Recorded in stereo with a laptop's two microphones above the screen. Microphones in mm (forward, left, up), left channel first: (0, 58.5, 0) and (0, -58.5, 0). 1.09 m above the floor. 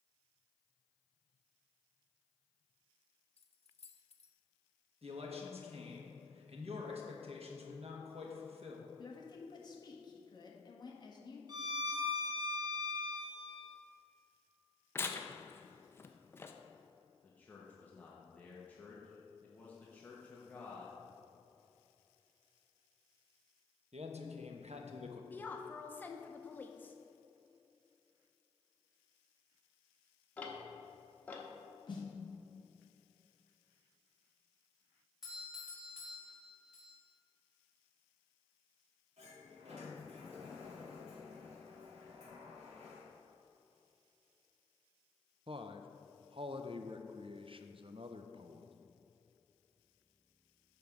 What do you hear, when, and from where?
3.4 s keys jangling: 65° left (ahead or behind), 0.7 m
5.0 s a man speaking: 65° right (ahead or behind), 1.2 m
9.0 s a woman speaking: 40° left (ahead or behind), 1.4 m
11.5 s a violin: 40° right (ahead or behind), 0.9 m
14.9 s tearing paper: 20° left (ahead or behind), 0.6 m
17.2 s a man speaking: 15° left (ahead or behind), 1.3 m
23.9 s a man speaking: 75° right (ahead or behind), 0.9 m
25.3 s a woman speaking: 15° left (ahead or behind), 0.6 m
30.4 s ticking: 15° left (ahead or behind), 0.7 m
31.9 s a snare drum: 45° left (ahead or behind), 1.5 m
35.2 s a doorbell: 5° right (ahead or behind), 2 m
39.2 s a sliding door: 80° right, 2.5 m
45.5 s a man speaking: 50° right (ahead or behind), 0.5 m